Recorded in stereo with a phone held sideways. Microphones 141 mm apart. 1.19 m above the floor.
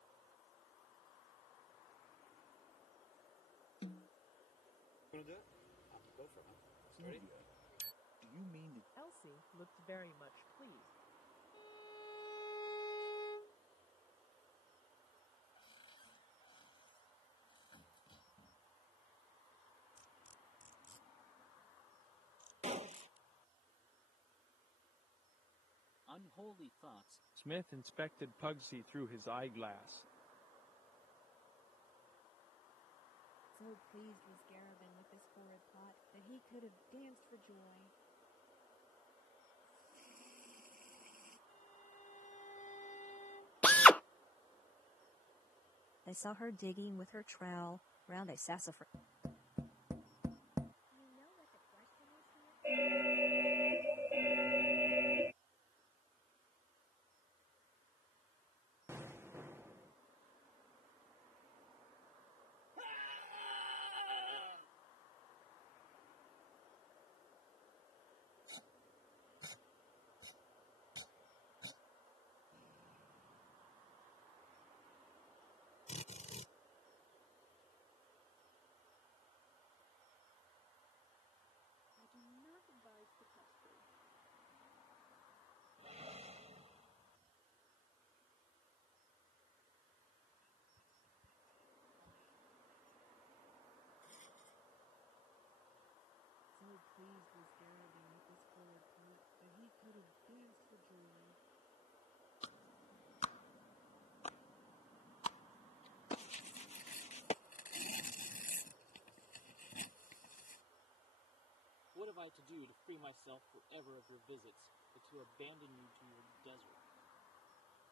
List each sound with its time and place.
3.8 s a snare drum: 40° left (ahead or behind)
5.1 s a bicycle bell: 75° left (ahead or behind)
6.9 s a man speaking: 70° right (ahead or behind)
9.0 s a woman speaking: 20° left (ahead or behind)
11.5 s a violin: 35° left (ahead or behind)
15.6 s a cupboard door: 35° left (ahead or behind)
20.0 s cutlery clinking: 70° right (ahead or behind)
22.6 s a gunshot: 50° right (ahead or behind)
26.1 s a man speaking: 5° left (ahead or behind)
27.4 s a man speaking: 15° right (ahead or behind)
33.5 s a woman speaking: 70° left (ahead or behind)
39.6 s a running tap: 90° right
41.5 s a violin: 60° left (ahead or behind)
43.6 s a drill: 10° left (ahead or behind)
46.1 s a woman speaking: 15° left (ahead or behind)
48.9 s tapping: 20° right (ahead or behind)
50.9 s a woman speaking: 15° left (ahead or behind)
52.6 s an alarm: 15° right (ahead or behind)
58.9 s an explosion: 15° right (ahead or behind)
62.8 s a scream: 65° right (ahead or behind)
68.5 s tape being pulled: 30° right (ahead or behind)
72.5 s an explosion: 85° right
75.9 s a drill: 55° left (ahead or behind)
82.0 s a woman speaking: 5° left (ahead or behind)
85.8 s a whoosh: 50° right (ahead or behind)
90.4 s whispering: 75° right (ahead or behind)
94.0 s a rattle: 60° left (ahead or behind)
96.5 s a woman speaking: 65° right (ahead or behind)
102.4 s a clap: 50° left (ahead or behind)
106.3 s tearing paper: 75° left (ahead or behind)
112.0 s a man speaking: 45° right (ahead or behind)